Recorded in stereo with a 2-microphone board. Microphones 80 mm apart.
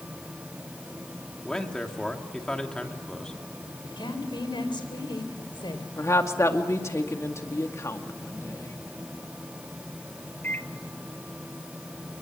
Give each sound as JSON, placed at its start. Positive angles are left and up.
{"t": 1.4, "sound": "a man speaking", "side_deg": 10, "distance_m": 2.5}
{"t": 3.8, "sound": "a woman speaking", "side_deg": 75, "distance_m": 3.5}
{"t": 6.0, "sound": "a woman speaking", "side_deg": 35, "distance_m": 2.0}
{"t": 10.4, "sound": "a microwave", "side_deg": 25, "distance_m": 1.5}